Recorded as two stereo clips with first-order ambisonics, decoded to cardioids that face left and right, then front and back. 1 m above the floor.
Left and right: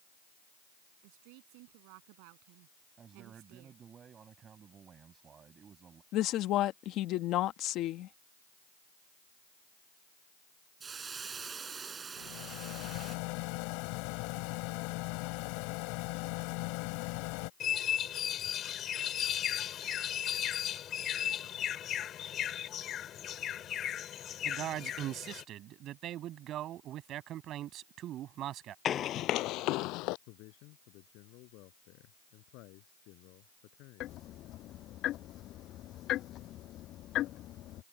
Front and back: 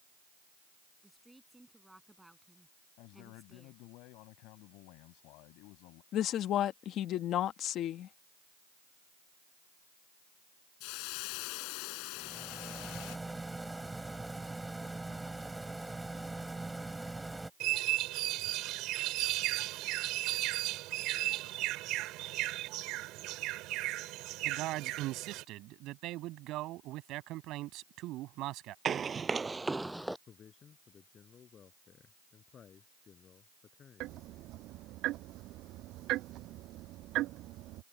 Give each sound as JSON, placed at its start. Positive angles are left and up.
{"t": 1.0, "sound": "a woman speaking", "azimuth_deg": -95}
{"t": 3.0, "sound": "a man speaking", "azimuth_deg": -25}
{"t": 6.1, "sound": "a woman speaking", "azimuth_deg": 50}
{"t": 10.8, "sound": "a hiss", "azimuth_deg": -20}
{"t": 12.2, "sound": "a rattle", "azimuth_deg": 95}
{"t": 17.6, "sound": "a bird", "azimuth_deg": 145}
{"t": 24.4, "sound": "a man speaking", "azimuth_deg": -140}
{"t": 28.9, "sound": "running footsteps", "azimuth_deg": 135}
{"t": 30.3, "sound": "a man speaking", "azimuth_deg": 65}
{"t": 34.0, "sound": "ticking", "azimuth_deg": 135}